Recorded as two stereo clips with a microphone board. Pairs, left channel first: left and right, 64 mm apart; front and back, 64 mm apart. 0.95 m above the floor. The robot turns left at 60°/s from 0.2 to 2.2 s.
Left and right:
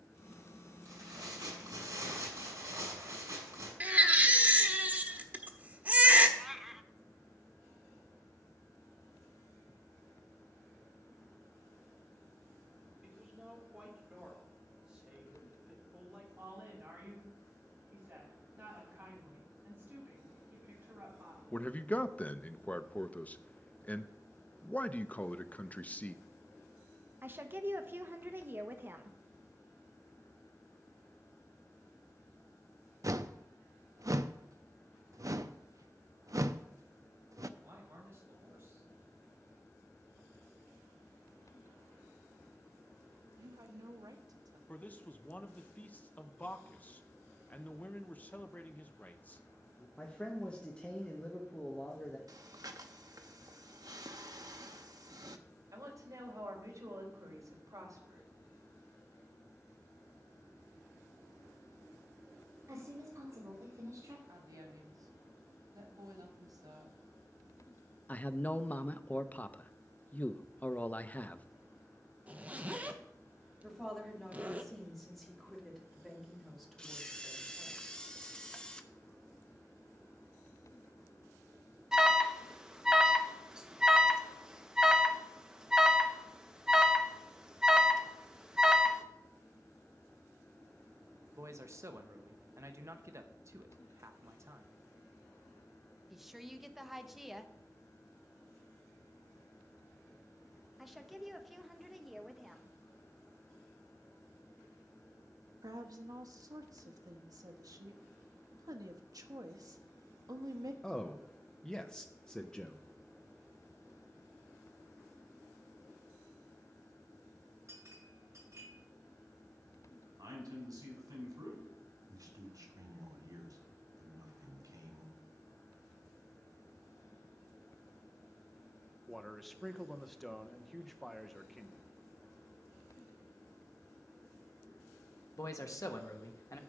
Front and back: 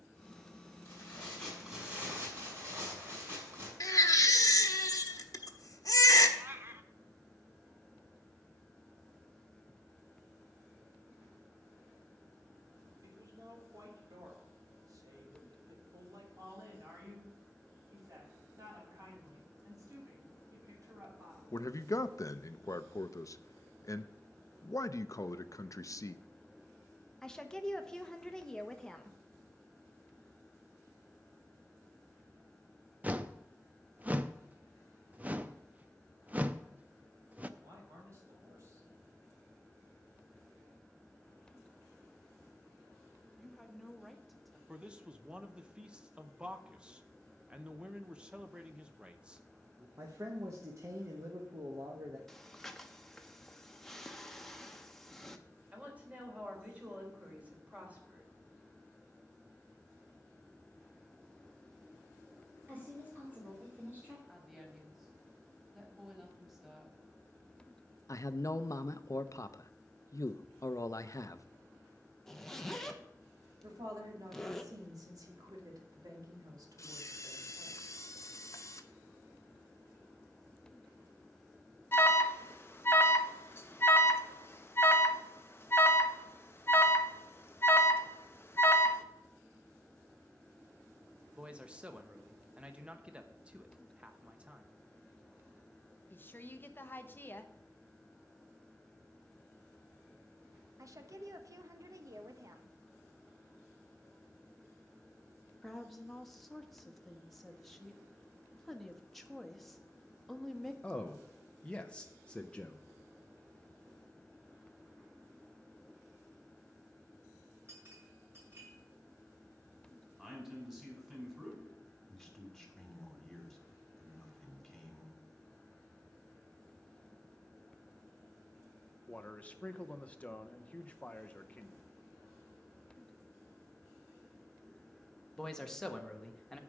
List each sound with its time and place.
0.8 s tearing paper: 45° right, 6 m; by 3.7 s 125° right, 6 m
3.8 s a baby crying: 25° right, 1.0 m
6.4 s a cat meowing: 170° right, 0.6 m
13.0 s a man speaking: 165° right, 3.5 m
16.4 s a woman speaking: 140° right, 5 m
21.5 s a man speaking: 25° left, 0.6 m
27.2 s a woman speaking: 70° right, 1.0 m
33.0 s a whoosh: 115° right, 0.5 m
37.6 s a man speaking: 135° right, 5 m
43.4 s a woman speaking: 90° right, 1.2 m
44.7 s a man speaking: 120° left, 0.8 m
50.0 s a man speaking: 160° left, 1.1 m
52.3 s breathing: 85° right, 0.8 m
55.7 s a woman speaking: 115° right, 3 m
62.7 s a woman speaking: 115° right, 2.5 m
64.3 s a woman speaking: 100° right, 5 m
68.1 s a man speaking: 30° left, 0.6 m
72.3 s a zipper: 75° right, 0.9 m
73.6 s a woman speaking: straight behind, 2.5 m
76.8 s a camera shutter: 20° left, 0.8 m
81.9 s an alarm: 15° right, 0.8 m
91.3 s a man speaking: 110° right, 0.9 m
96.1 s a woman speaking: 5° right, 0.7 m
100.8 s a woman speaking: straight behind, 1.0 m
105.6 s a woman speaking: 85° right, 1.2 m
110.8 s a man speaking: 35° left, 0.6 m
117.7 s a clink: 130° right, 5 m
120.2 s a man speaking: 100° right, 5 m
122.1 s a man speaking: 85° right, 2.5 m
129.1 s a man speaking: 5° left, 0.7 m
135.4 s a man speaking: 80° left, 1.3 m